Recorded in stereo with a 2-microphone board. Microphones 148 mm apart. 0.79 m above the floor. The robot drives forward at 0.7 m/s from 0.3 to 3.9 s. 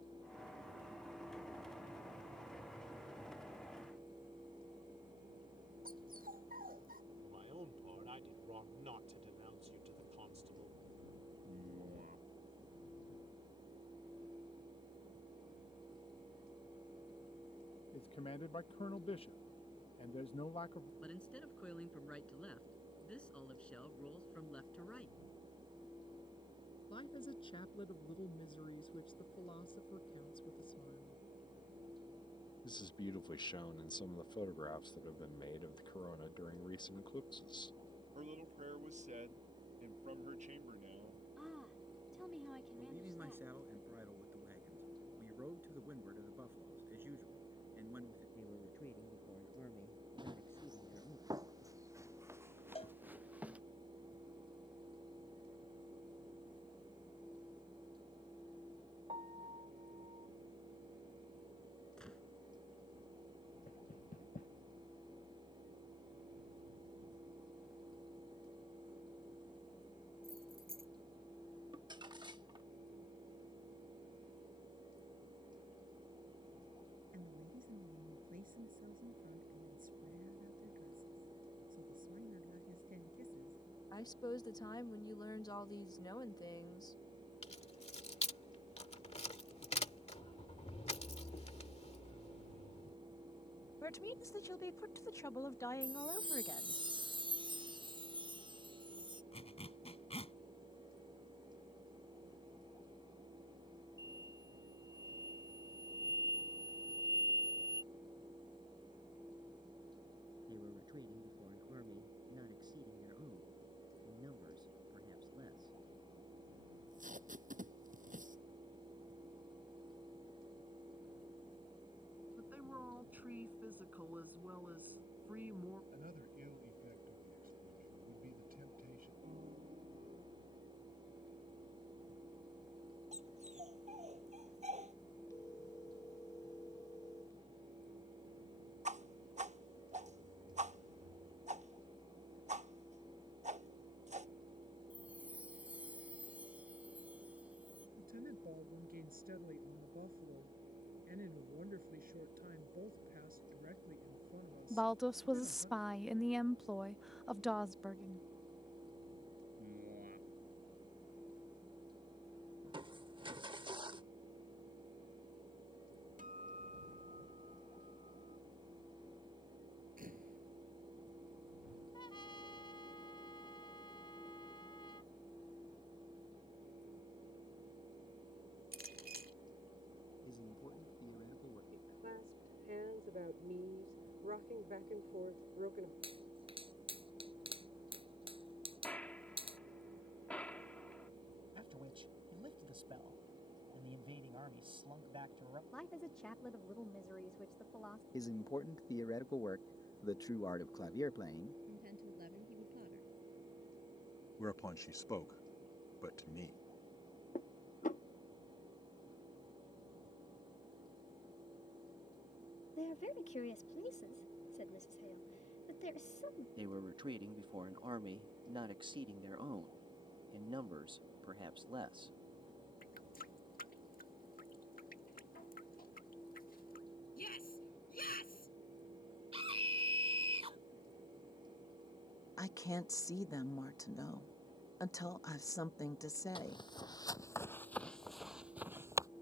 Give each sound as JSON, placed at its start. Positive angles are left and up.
{"t": 5.8, "sound": "a dog barking", "side_deg": -70}
{"t": 7.2, "sound": "a man speaking", "side_deg": -45}
{"t": 11.4, "sound": "a man speaking", "side_deg": -65}
{"t": 17.9, "sound": "a man speaking", "side_deg": 40}
{"t": 21.0, "sound": "a man speaking", "side_deg": 10}
{"t": 26.9, "sound": "a woman speaking", "side_deg": 35}
{"t": 32.6, "sound": "a man speaking", "side_deg": 30}
{"t": 38.1, "sound": "a man speaking", "side_deg": -55}
{"t": 41.4, "sound": "a woman speaking", "side_deg": 0}
{"t": 42.8, "sound": "a man speaking", "side_deg": -15}
{"t": 48.4, "sound": "a man speaking", "side_deg": 15}
{"t": 50.2, "sound": "running footsteps", "side_deg": -30}
{"t": 52.8, "sound": "a cowbell", "side_deg": 40}
{"t": 59.1, "sound": "a piano", "side_deg": -50}
{"t": 62.0, "sound": "a gunshot", "side_deg": 5}
{"t": 63.7, "sound": "knocking", "side_deg": 65}
{"t": 70.2, "sound": "keys jangling", "side_deg": -80}
{"t": 71.7, "sound": "crumpling", "side_deg": -30}
{"t": 77.1, "sound": "a woman speaking", "side_deg": -70}
{"t": 83.9, "sound": "a woman speaking", "side_deg": 25}
{"t": 87.4, "sound": "keys jangling", "side_deg": 45}
{"t": 93.8, "sound": "a woman speaking", "side_deg": 20}
{"t": 95.8, "sound": "a chime", "side_deg": -35}
{"t": 99.3, "sound": "a zipper", "side_deg": 45}
{"t": 104.0, "sound": "an explosion", "side_deg": -25}
{"t": 110.5, "sound": "a man speaking", "side_deg": -30}
{"t": 116.7, "sound": "tape being pulled", "side_deg": -60}
{"t": 122.4, "sound": "a woman speaking", "side_deg": -10}
{"t": 125.9, "sound": "a man speaking", "side_deg": -80}
{"t": 129.2, "sound": "a piano", "side_deg": -60}
{"t": 133.1, "sound": "a dog barking", "side_deg": -50}
{"t": 135.3, "sound": "a phone ringing", "side_deg": 20}
{"t": 138.8, "sound": "a whoosh", "side_deg": -50}
{"t": 144.9, "sound": "a chime", "side_deg": -10}
{"t": 148.0, "sound": "a woman speaking", "side_deg": -75}
{"t": 154.7, "sound": "a woman speaking", "side_deg": 0}
{"t": 159.6, "sound": "a man speaking", "side_deg": -75}
{"t": 162.6, "sound": "crushing", "side_deg": -35}
{"t": 166.2, "sound": "a guitar", "side_deg": -65}
{"t": 170.0, "sound": "a camera shutter", "side_deg": -65}
{"t": 171.9, "sound": "a trumpet", "side_deg": 30}
{"t": 178.7, "sound": "a clink", "side_deg": -85}
{"t": 180.2, "sound": "a man speaking", "side_deg": 30}
{"t": 181.7, "sound": "a woman speaking", "side_deg": -65}
{"t": 186.0, "sound": "a pop", "side_deg": -35}
{"t": 188.8, "sound": "a gunshot", "side_deg": 10}
{"t": 191.6, "sound": "a man speaking", "side_deg": -35}
{"t": 195.7, "sound": "a woman speaking", "side_deg": 5}
{"t": 198.1, "sound": "a man speaking", "side_deg": 25}
{"t": 201.7, "sound": "a woman speaking", "side_deg": -80}
{"t": 204.4, "sound": "a man speaking", "side_deg": 20}
{"t": 207.3, "sound": "dishes clattering", "side_deg": 65}
{"t": 212.8, "sound": "a woman speaking", "side_deg": 50}
{"t": 216.6, "sound": "a man speaking", "side_deg": -35}
{"t": 222.8, "sound": "a running tap", "side_deg": 75}
{"t": 227.2, "sound": "a shout", "side_deg": 80}
{"t": 229.3, "sound": "a scream", "side_deg": -40}
{"t": 232.4, "sound": "a woman speaking", "side_deg": 20}
{"t": 236.3, "sound": "footsteps", "side_deg": 35}